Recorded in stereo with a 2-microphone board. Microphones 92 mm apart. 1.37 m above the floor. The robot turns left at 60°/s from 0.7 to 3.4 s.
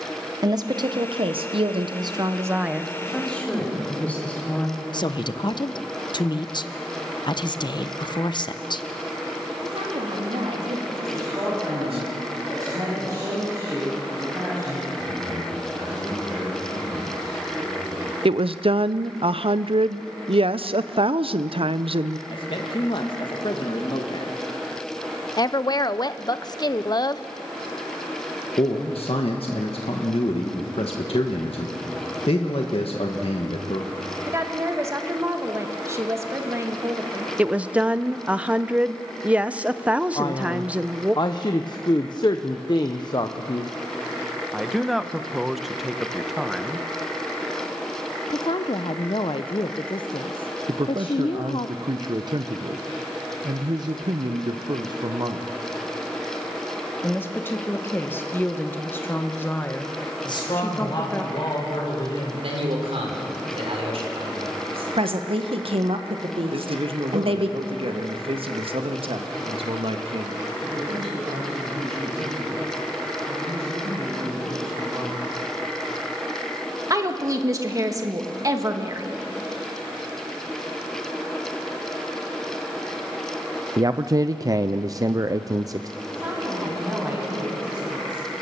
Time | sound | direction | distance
0.4 | a woman speaking | 45° right | 1.0 m
3.0 | a woman speaking | 10° right (ahead or behind) | 4 m
4.9 | a woman speaking | 50° left (ahead or behind) | 0.7 m
9.6 | a woman speaking | 85° right | 3 m
11.1 | a man speaking | 40° right (ahead or behind) | 9 m
15.0 | a man speaking | 50° right (ahead or behind) | 9.5 m
18.2 | a woman speaking | 70° right (ahead or behind) | 0.6 m
22.3 | a man speaking | 60° left (ahead or behind) | 2.0 m
25.4 | a woman speaking | 45° left (ahead or behind) | 0.6 m
28.6 | a man speaking | 85° left | 1.3 m
34.3 | a woman speaking | 30° right (ahead or behind) | 1.4 m
37.4 | a woman speaking | 15° right (ahead or behind) | 0.5 m
40.1 | a man speaking | 50° left (ahead or behind) | 0.7 m
44.5 | a man speaking | centre (ahead or behind) | 0.8 m
48.3 | a woman speaking | 65° left (ahead or behind) | 0.6 m
50.7 | a man speaking | 45° right (ahead or behind) | 0.7 m
57.0 | a woman speaking | 20° left (ahead or behind) | 1.0 m
60.2 | a man speaking | 55° left (ahead or behind) | 5.5 m
62.4 | a man speaking | 85° right | 5.5 m
65.0 | a woman speaking | 75° right (ahead or behind) | 1.4 m
66.5 | a man speaking | 75° right (ahead or behind) | 1.3 m
70.6 | a man speaking | 85° right | 8.5 m
76.9 | a woman speaking | 35° right (ahead or behind) | 1.6 m
83.8 | a man speaking | 40° right (ahead or behind) | 0.5 m
86.0 | a woman speaking | 25° right (ahead or behind) | 8.5 m